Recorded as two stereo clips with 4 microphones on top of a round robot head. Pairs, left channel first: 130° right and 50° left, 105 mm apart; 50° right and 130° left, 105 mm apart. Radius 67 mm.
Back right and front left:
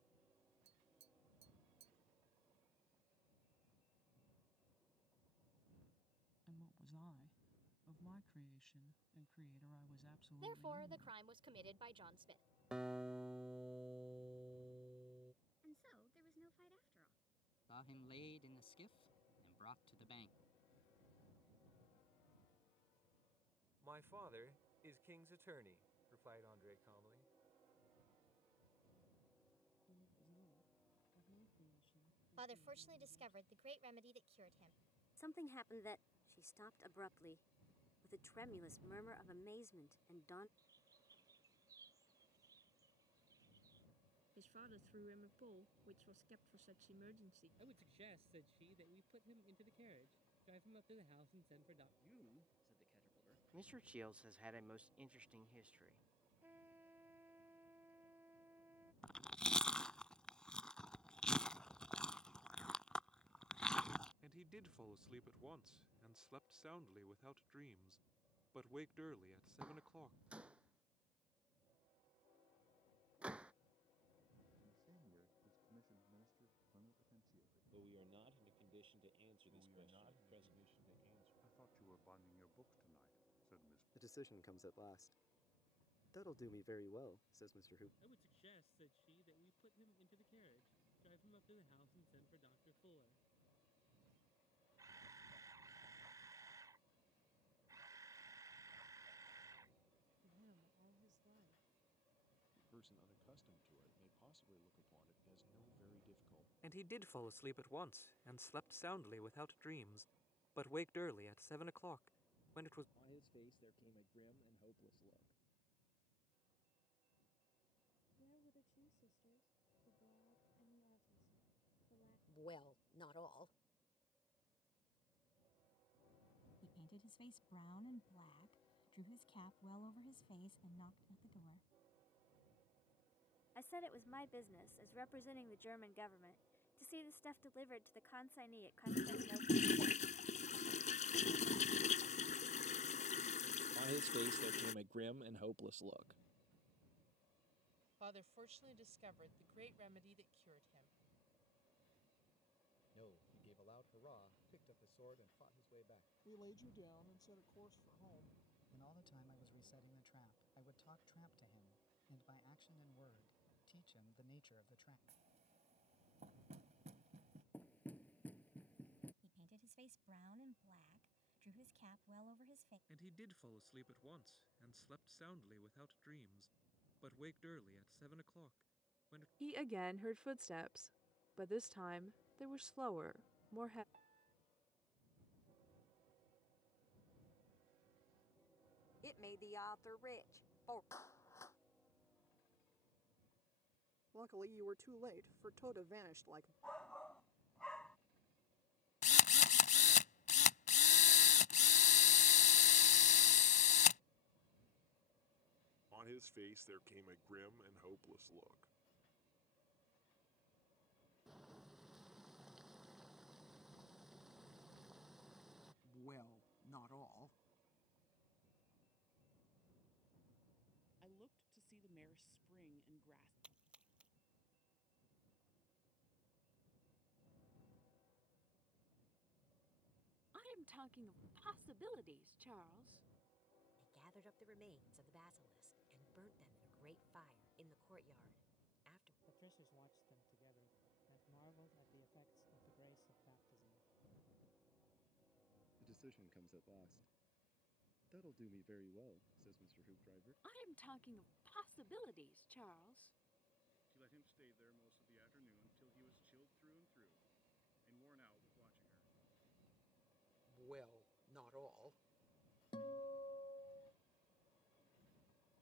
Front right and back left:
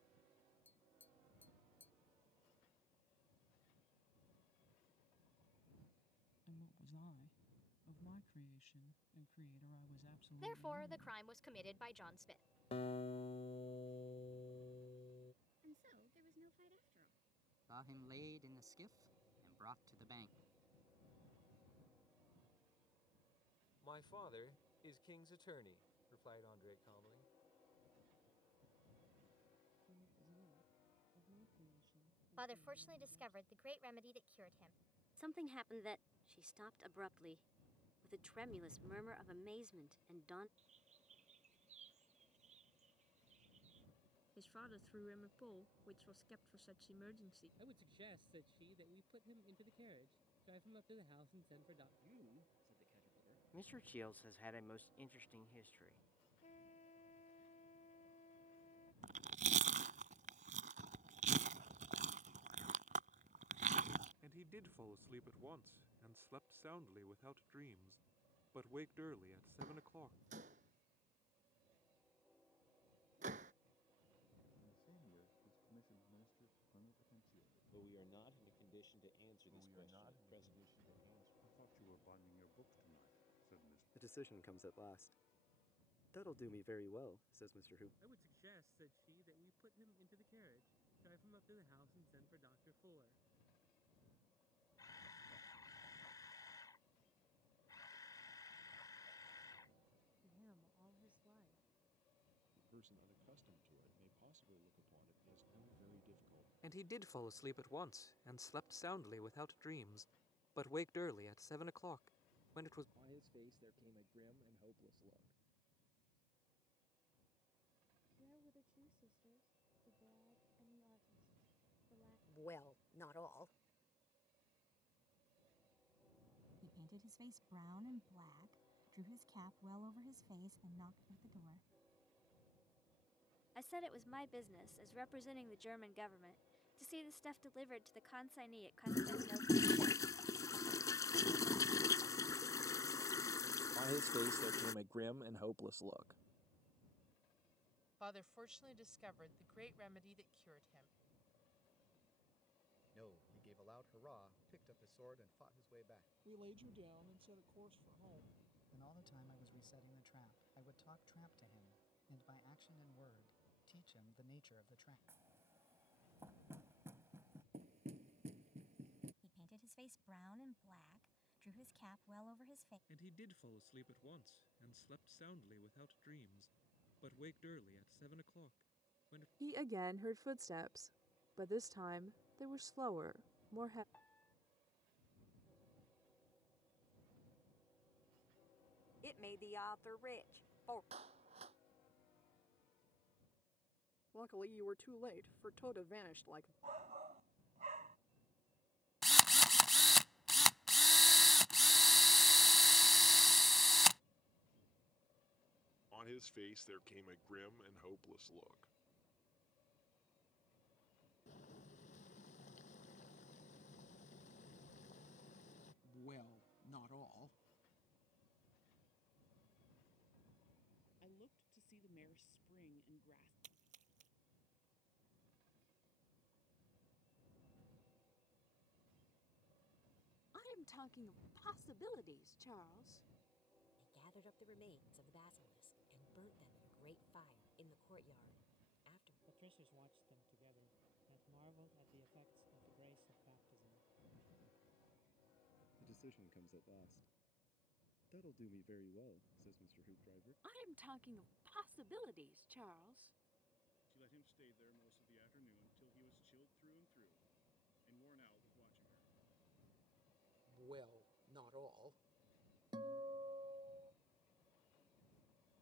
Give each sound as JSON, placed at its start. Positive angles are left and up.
{"t": 0.7, "sound": "tapping", "azimuth_deg": 25}
{"t": 6.5, "sound": "a woman speaking", "azimuth_deg": -45}
{"t": 10.4, "sound": "a woman speaking", "azimuth_deg": 35}
{"t": 12.7, "sound": "a guitar", "azimuth_deg": -35}
{"t": 15.6, "sound": "a woman speaking", "azimuth_deg": 145}
{"t": 17.7, "sound": "a man speaking", "azimuth_deg": -170}
{"t": 23.8, "sound": "a man speaking", "azimuth_deg": -15}
{"t": 29.9, "sound": "a woman speaking", "azimuth_deg": -175}
{"t": 32.4, "sound": "a woman speaking", "azimuth_deg": 55}
{"t": 35.2, "sound": "a woman speaking", "azimuth_deg": -160}
{"t": 40.6, "sound": "a bird", "azimuth_deg": 110}
{"t": 44.4, "sound": "a woman speaking", "azimuth_deg": 40}
{"t": 47.6, "sound": "a man speaking", "azimuth_deg": 85}
{"t": 52.0, "sound": "a man speaking", "azimuth_deg": 140}
{"t": 53.5, "sound": "a man speaking", "azimuth_deg": -10}
{"t": 56.4, "sound": "a trumpet", "azimuth_deg": -25}
{"t": 59.0, "sound": "chewing", "azimuth_deg": 145}
{"t": 64.2, "sound": "a man speaking", "azimuth_deg": 120}
{"t": 69.6, "sound": "a door slam", "azimuth_deg": 130}
{"t": 74.6, "sound": "a man speaking", "azimuth_deg": -5}
{"t": 77.7, "sound": "a man speaking", "azimuth_deg": 5}
{"t": 79.5, "sound": "a man speaking", "azimuth_deg": 75}
{"t": 81.4, "sound": "a man speaking", "azimuth_deg": -50}
{"t": 84.0, "sound": "a man speaking", "azimuth_deg": -100}
{"t": 88.0, "sound": "a man speaking", "azimuth_deg": -165}
{"t": 94.8, "sound": "a camera shutter", "azimuth_deg": 0}
{"t": 100.2, "sound": "a woman speaking", "azimuth_deg": 50}
{"t": 102.6, "sound": "a man speaking", "azimuth_deg": 140}
{"t": 106.6, "sound": "a man speaking", "azimuth_deg": -80}
{"t": 113.0, "sound": "a man speaking", "azimuth_deg": 180}
{"t": 118.2, "sound": "a woman speaking", "azimuth_deg": -150}
{"t": 122.3, "sound": "a woman speaking", "azimuth_deg": -110}
{"t": 126.6, "sound": "a woman speaking", "azimuth_deg": -175}
{"t": 133.6, "sound": "a woman speaking", "azimuth_deg": -135}
{"t": 138.9, "sound": "a toilet flushing", "azimuth_deg": -110}
{"t": 143.8, "sound": "a man speaking", "azimuth_deg": 65}
{"t": 148.0, "sound": "a woman speaking", "azimuth_deg": 45}
{"t": 152.9, "sound": "a man speaking", "azimuth_deg": -140}
{"t": 156.2, "sound": "a woman speaking", "azimuth_deg": 170}
{"t": 158.7, "sound": "a man speaking", "azimuth_deg": -90}
{"t": 165.1, "sound": "knocking", "azimuth_deg": 65}
{"t": 167.5, "sound": "knocking", "azimuth_deg": 155}
{"t": 169.2, "sound": "a woman speaking", "azimuth_deg": 40}
{"t": 172.9, "sound": "a man speaking", "azimuth_deg": -45}
{"t": 179.4, "sound": "a woman speaking", "azimuth_deg": 125}
{"t": 183.9, "sound": "a piano", "azimuth_deg": 25}
{"t": 189.0, "sound": "a woman speaking", "azimuth_deg": -100}
{"t": 190.9, "sound": "a clap", "azimuth_deg": 160}
{"t": 194.1, "sound": "a woman speaking", "azimuth_deg": 10}
{"t": 196.6, "sound": "a shout", "azimuth_deg": 145}
{"t": 199.0, "sound": "a drill", "azimuth_deg": -140}
{"t": 205.9, "sound": "a man speaking", "azimuth_deg": 20}
{"t": 211.3, "sound": "boiling", "azimuth_deg": -40}
{"t": 215.8, "sound": "a woman speaking", "azimuth_deg": -65}
{"t": 221.0, "sound": "a woman speaking", "azimuth_deg": -45}
{"t": 223.4, "sound": "a splash", "azimuth_deg": 130}
{"t": 230.3, "sound": "a woman speaking", "azimuth_deg": -15}
{"t": 233.8, "sound": "a woman speaking", "azimuth_deg": -35}
{"t": 239.3, "sound": "a man speaking", "azimuth_deg": 170}
{"t": 245.8, "sound": "a man speaking", "azimuth_deg": -35}
{"t": 250.4, "sound": "a woman speaking", "azimuth_deg": 180}
{"t": 253.9, "sound": "a man speaking", "azimuth_deg": -30}
{"t": 260.5, "sound": "a woman speaking", "azimuth_deg": 130}
{"t": 262.7, "sound": "a guitar", "azimuth_deg": 180}